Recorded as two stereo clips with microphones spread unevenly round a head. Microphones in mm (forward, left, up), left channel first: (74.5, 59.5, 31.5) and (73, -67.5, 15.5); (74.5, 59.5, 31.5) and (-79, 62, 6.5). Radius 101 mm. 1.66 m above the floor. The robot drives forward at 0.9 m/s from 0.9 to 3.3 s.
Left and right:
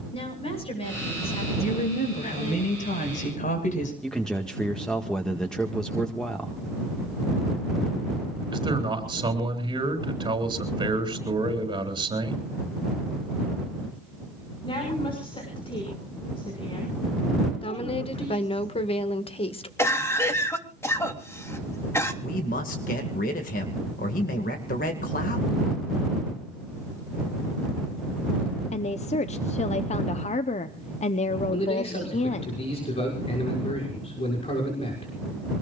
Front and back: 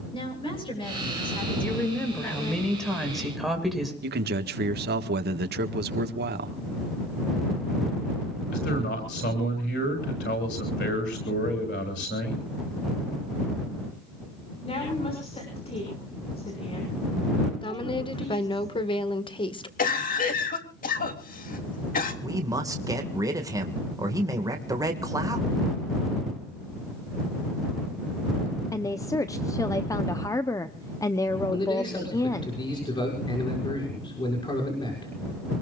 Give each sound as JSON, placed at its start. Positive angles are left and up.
{"t": 0.1, "sound": "a woman speaking", "azimuth_deg": 55, "distance_m": 9.0}
{"t": 1.6, "sound": "a woman speaking", "azimuth_deg": 75, "distance_m": 6.0}
{"t": 4.0, "sound": "a man speaking", "azimuth_deg": 175, "distance_m": 1.6}
{"t": 8.5, "sound": "a man speaking", "azimuth_deg": -40, "distance_m": 7.0}
{"t": 14.6, "sound": "a woman speaking", "azimuth_deg": 45, "distance_m": 6.0}
{"t": 17.6, "sound": "a woman speaking", "azimuth_deg": 55, "distance_m": 1.9}
{"t": 19.8, "sound": "a cough", "azimuth_deg": 20, "distance_m": 3.5}
{"t": 22.2, "sound": "a man speaking", "azimuth_deg": 110, "distance_m": 2.0}
{"t": 28.7, "sound": "a woman speaking", "azimuth_deg": 65, "distance_m": 0.9}
{"t": 31.5, "sound": "a man speaking", "azimuth_deg": 55, "distance_m": 6.5}